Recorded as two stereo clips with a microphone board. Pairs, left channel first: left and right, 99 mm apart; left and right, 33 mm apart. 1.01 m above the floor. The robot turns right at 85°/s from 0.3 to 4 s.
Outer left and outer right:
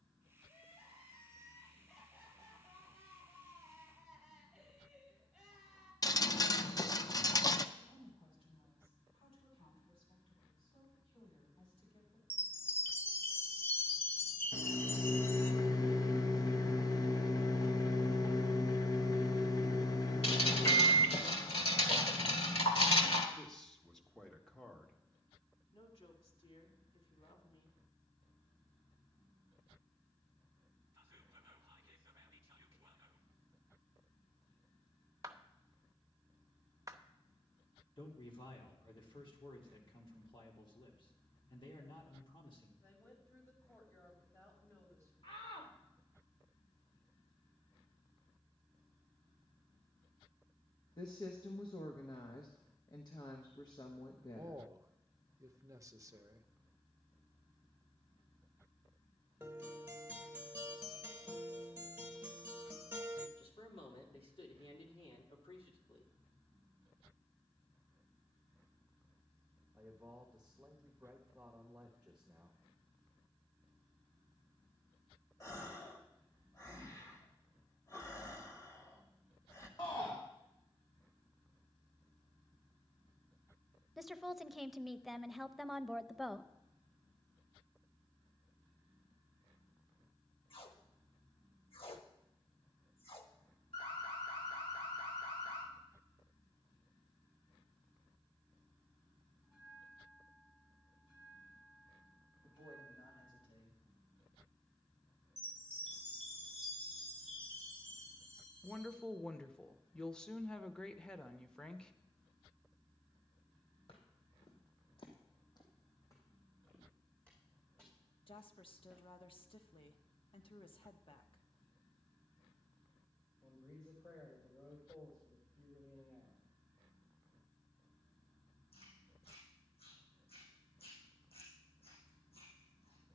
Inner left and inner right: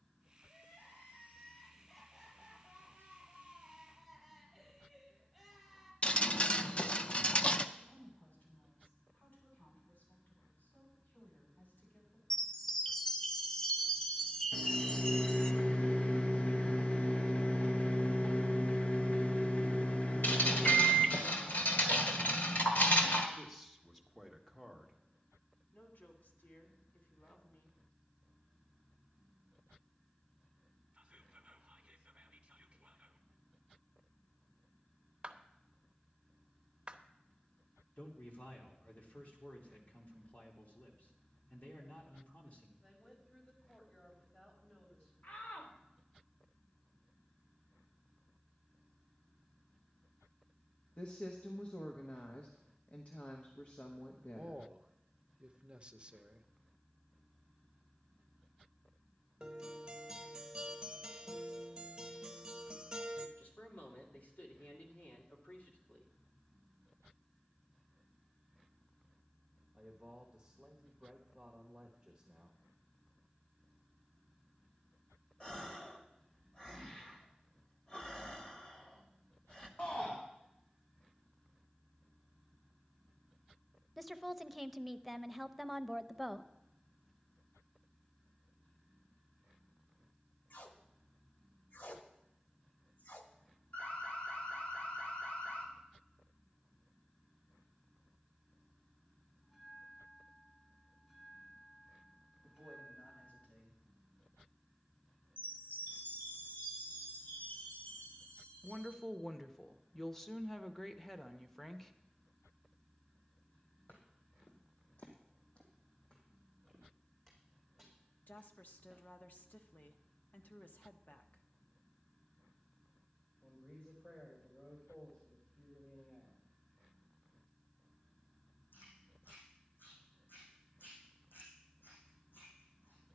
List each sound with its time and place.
0.5 s crying: 55° left, 4 m; by 5.9 s straight ahead, 4 m
6.0 s dripping: 35° left (ahead or behind), 0.5 m
7.8 s a woman speaking: 75° left (ahead or behind), 7.5 m
12.3 s a chime: 25° left (ahead or behind), 0.9 m
14.5 s a microwave: 40° left (ahead or behind), 0.7 m
20.2 s dripping: 75° left (ahead or behind), 1.7 m
23.4 s a man speaking: 5° left (ahead or behind), 1.5 m
25.7 s a woman speaking: 70° left (ahead or behind), 2 m
30.9 s whispering: 30° right (ahead or behind), 0.9 m
35.2 s a clap: 35° right (ahead or behind), 0.9 m
38.0 s a man speaking: 55° left (ahead or behind), 2.5 m
42.8 s a woman speaking: 30° left (ahead or behind), 4 m
45.2 s a shout: 60° left (ahead or behind), 2 m
51.0 s a woman speaking: 45° left (ahead or behind), 1.2 m
54.4 s a man speaking: 35° right (ahead or behind), 0.8 m
59.4 s a guitar: 20° right (ahead or behind), 1.4 m
63.4 s a man speaking: 70° left (ahead or behind), 2.5 m
69.7 s a man speaking: 10° right (ahead or behind), 1.4 m
75.4 s a gasp: 35° left (ahead or behind), 1.5 m
79.8 s a shout: 45° left (ahead or behind), 2 m
84.0 s a woman speaking: centre (ahead or behind), 0.5 m
90.5 s tape being pulled: 65° left (ahead or behind), 1.1 m
93.7 s an alarm: 70° left (ahead or behind), 3.5 m
99.4 s a bell: 10° left (ahead or behind), 7 m
102.4 s a man speaking: 55° left (ahead or behind), 6.5 m
105.4 s a chime: 80° left, 7 m
108.6 s a woman speaking: 10° left (ahead or behind), 0.7 m
113.9 s footsteps: 70° left (ahead or behind), 3 m; by 119.0 s 5° left (ahead or behind), 6 m
118.3 s a woman speaking: 60° left (ahead or behind), 1.0 m
123.4 s a man speaking: 40° left (ahead or behind), 3.5 m
128.7 s chewing: 75° left (ahead or behind), 8 m